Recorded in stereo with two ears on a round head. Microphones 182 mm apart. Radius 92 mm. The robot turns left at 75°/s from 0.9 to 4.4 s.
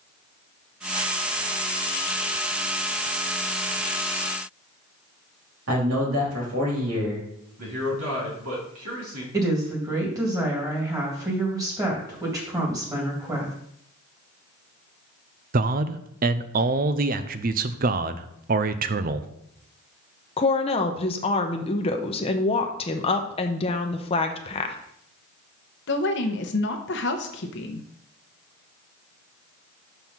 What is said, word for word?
I've known that for forty years. It is the great desire I have for your respect which prompts my request. God and all the attributes of God are eternal. Coronel put his arm in Udo's and walked him up and down the flagged path. The wedding is not the housekeeping.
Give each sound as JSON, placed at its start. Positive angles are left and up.
{"t": 5.7, "sound": "a man speaking", "side_deg": -80, "distance_m": 3.5}
{"t": 7.6, "sound": "a man speaking", "side_deg": -85, "distance_m": 4.0}
{"t": 9.3, "sound": "a woman speaking", "side_deg": -15, "distance_m": 2.5}
{"t": 15.5, "sound": "a man speaking", "side_deg": -45, "distance_m": 0.5}
{"t": 20.4, "sound": "a woman speaking", "side_deg": 25, "distance_m": 0.8}
{"t": 25.9, "sound": "a woman speaking", "side_deg": 60, "distance_m": 1.0}